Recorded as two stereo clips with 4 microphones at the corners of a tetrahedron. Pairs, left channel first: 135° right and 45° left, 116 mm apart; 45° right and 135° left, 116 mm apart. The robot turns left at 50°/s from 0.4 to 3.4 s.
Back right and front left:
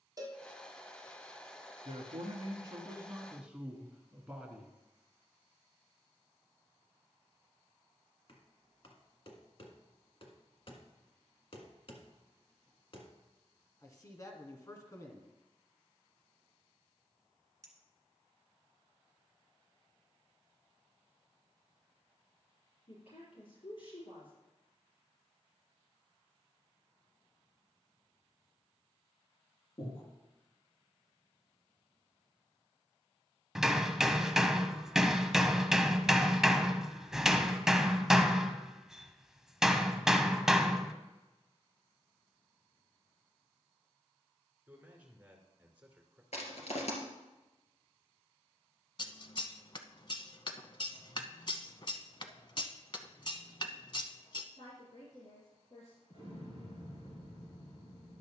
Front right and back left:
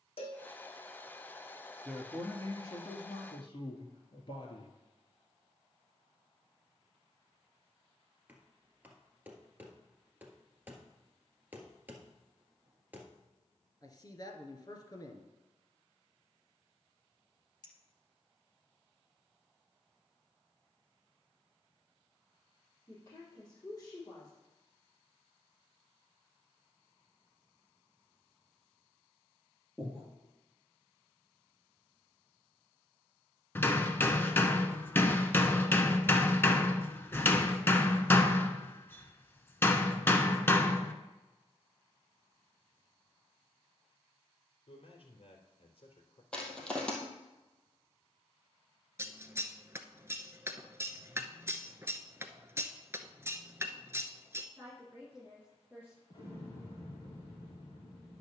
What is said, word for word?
Der vorne names of the Vattel through a body. I see that when you first come in. You can't guess who she was. To imagine that at such a critical Besides the great dinners, there's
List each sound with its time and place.
0.2 s a cowbell: 10° right, 1.6 m; by 0.4 s 15° right, 1.6 m
1.9 s a man speaking: 45° left, 1.8 m; by 4.7 s 35° right, 1.8 m
8.3 s knocking: 155° right, 1.6 m
13.8 s a man speaking: 85° right, 1.5 m
17.6 s a clink: 10° right, 1.7 m
22.9 s a woman speaking: 110° right, 4.5 m
29.8 s breathing: 145° right, 2 m
33.5 s hammering: 35° right, 0.7 m
44.7 s a man speaking: 30° right, 2.5 m
46.3 s crushing: 125° right, 2 m
49.0 s scissors: 165° right, 0.7 m
54.6 s a woman speaking: 145° right, 5.5 m
56.1 s an explosion: 100° right, 3 m